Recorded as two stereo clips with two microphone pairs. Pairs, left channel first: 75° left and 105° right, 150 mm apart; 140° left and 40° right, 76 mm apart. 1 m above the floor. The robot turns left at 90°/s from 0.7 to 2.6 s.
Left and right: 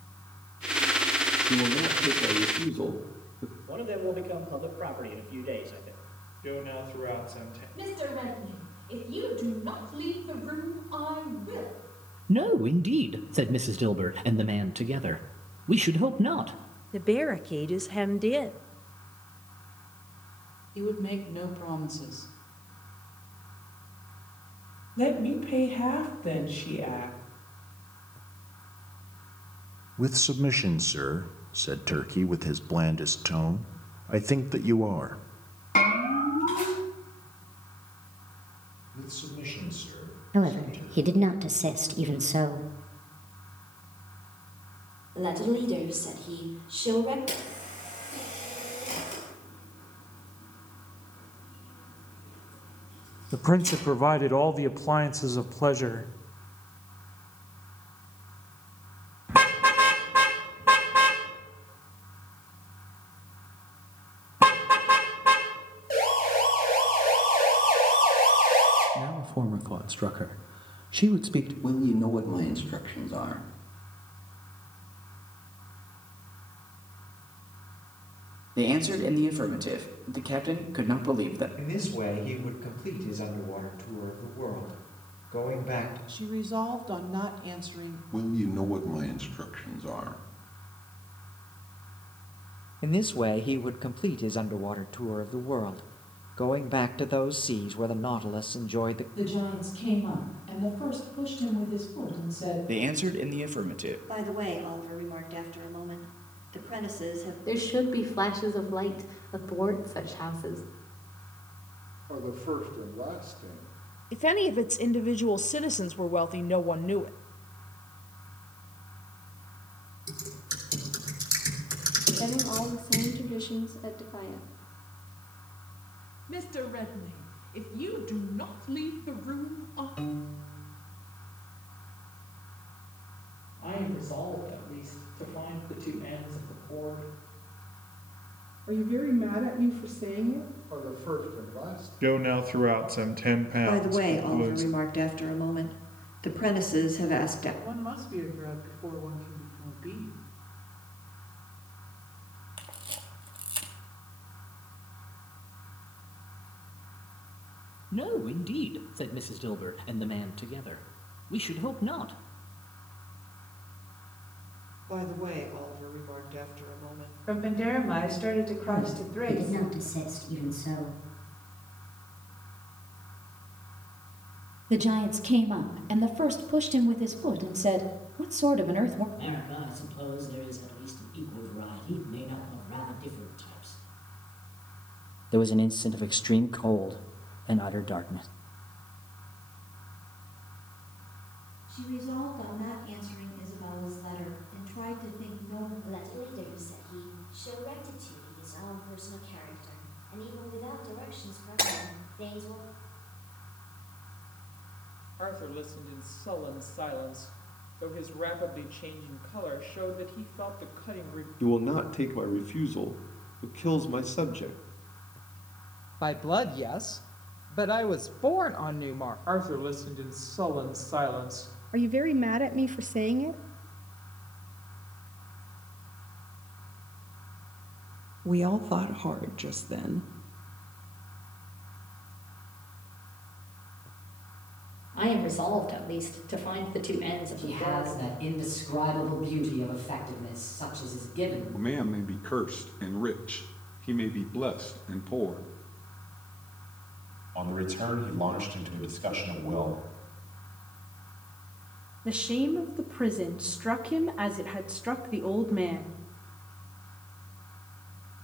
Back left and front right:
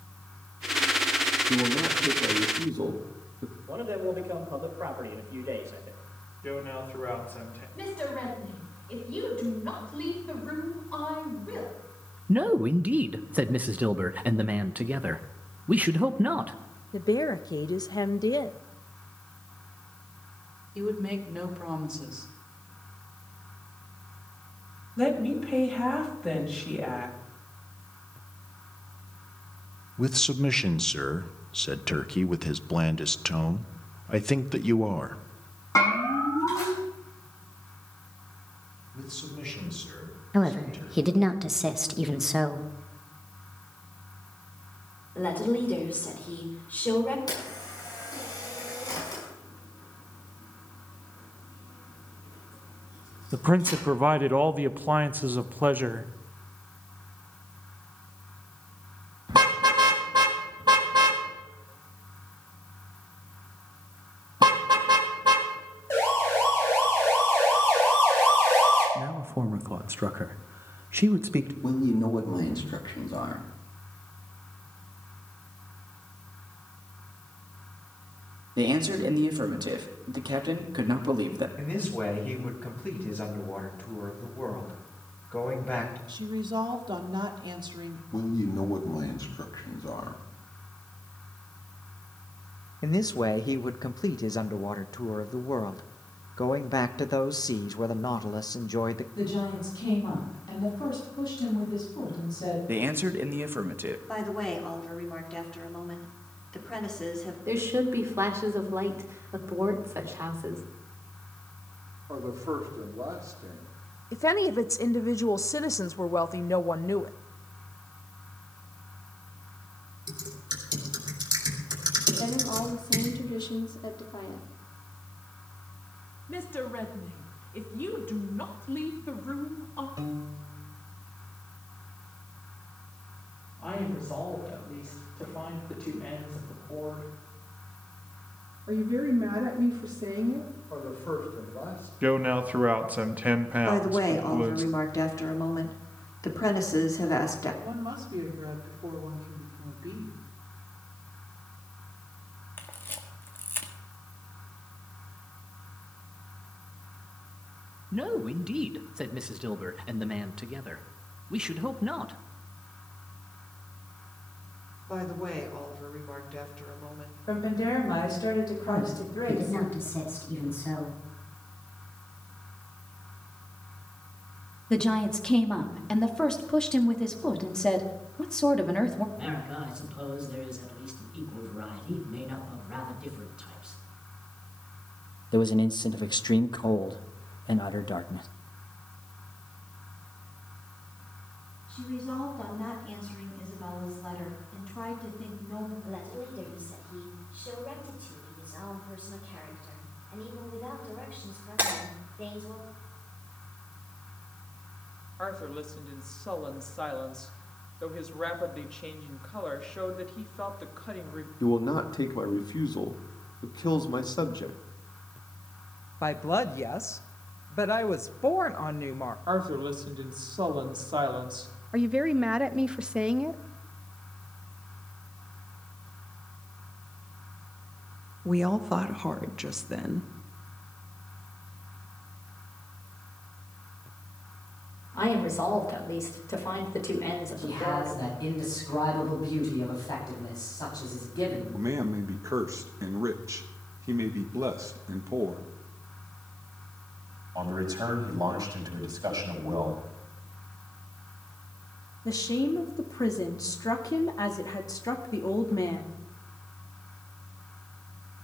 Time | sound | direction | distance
1.5 | a man speaking | 60° left | 2 m
3.7 | a man speaking | 90° right | 3 m
6.4 | a man speaking | 75° left | 4 m
7.8 | a woman speaking | 155° right | 8 m
12.3 | a man speaking | 105° right | 0.6 m
16.9 | a woman speaking | 165° left | 0.5 m
20.8 | a woman speaking | 40° left | 3 m
25.0 | a woman speaking | 60° left | 5 m
30.0 | a man speaking | 145° right | 0.6 m
35.8 | a bell | 100° left | 9 m
38.9 | a man speaking | 60° left | 7 m
40.3 | a woman speaking | 125° right | 1.2 m
45.1 | a woman speaking | 155° right | 4.5 m
47.3 | a camera shutter | 110° left | 7.5 m
53.3 | a man speaking | 15° left | 0.6 m
59.3 | a car horn | 30° right | 2.5 m
65.9 | a siren | 85° left | 7 m
69.0 | a man speaking | 70° right | 0.9 m
71.6 | a man speaking | 130° left | 2.5 m
78.6 | a man speaking | 40° right | 2 m
81.6 | a man speaking | 75° left | 6 m
86.1 | a woman speaking | 45° right | 2.0 m
88.1 | a man speaking | 165° left | 2.5 m
92.8 | a man speaking | 130° left | 0.8 m
99.2 | a woman speaking | 125° left | 7.5 m
102.7 | a man speaking | 95° right | 1.1 m
104.1 | a woman speaking | 140° right | 3.5 m
107.5 | a woman speaking | 10° left | 2.5 m
112.1 | a man speaking | 85° right | 3 m
114.1 | a woman speaking | 100° left | 0.6 m
120.1 | typing on a keyboard | 45° right | 3 m
122.2 | a woman speaking | 140° left | 2.5 m
126.3 | a woman speaking | 75° left | 1.6 m
130.0 | a piano | 5° right | 1.5 m
133.6 | a woman speaking | 65° left | 6.5 m
138.7 | a woman speaking | 60° right | 2.5 m
140.7 | a man speaking | 160° right | 3.5 m
142.0 | a man speaking | 110° right | 1.0 m
143.6 | a woman speaking | 100° left | 1.8 m
147.6 | a woman speaking | 35° right | 2.5 m
152.6 | a camera shutter | 160° right | 1.6 m
157.9 | a man speaking | 35° left | 1.1 m
164.9 | a woman speaking | 140° right | 3 m
167.3 | a woman speaking | 160° left | 4.5 m
168.7 | a woman speaking | 80° left | 7 m
174.7 | a woman speaking | 140° right | 1.9 m
179.2 | a man speaking | 40° left | 4.5 m
185.3 | a man speaking | 140° left | 0.7 m
191.7 | a woman speaking | 65° left | 7 m
195.8 | a woman speaking | 70° left | 4.5 m
201.6 | breaking glass | 105° right | 5 m
205.2 | a woman speaking | 60° left | 1.9 m
211.4 | a man speaking | 115° left | 1.2 m
216.0 | a woman speaking | 120° left | 0.7 m
219.3 | a woman speaking | 35° right | 1.7 m
221.7 | a woman speaking | 115° right | 0.6 m
228.2 | a woman speaking | 125° right | 1.0 m
234.9 | a woman speaking | 95° left | 4.5 m
237.4 | a man speaking | 115° left | 8 m
241.5 | a man speaking | straight ahead | 1.1 m
247.3 | a man speaking | 75° right | 5.5 m
252.1 | a woman speaking | 175° left | 1.9 m